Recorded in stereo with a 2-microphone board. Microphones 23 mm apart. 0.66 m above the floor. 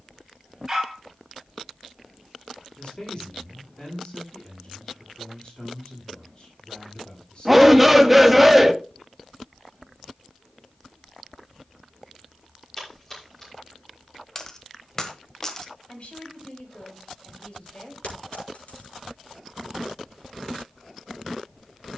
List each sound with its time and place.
0.7 s a dog barking: 15° right (ahead or behind), 7.5 m
2.8 s a man speaking: 35° left (ahead or behind), 6 m
7.5 s a shout: 10° right (ahead or behind), 1.1 m
12.8 s a splash: 15° left (ahead or behind), 5.5 m
14.3 s a dropped coin: 20° left (ahead or behind), 1.4 m
15.9 s a woman speaking: 45° left (ahead or behind), 4 m
18.0 s a clink: 60° left (ahead or behind), 5 m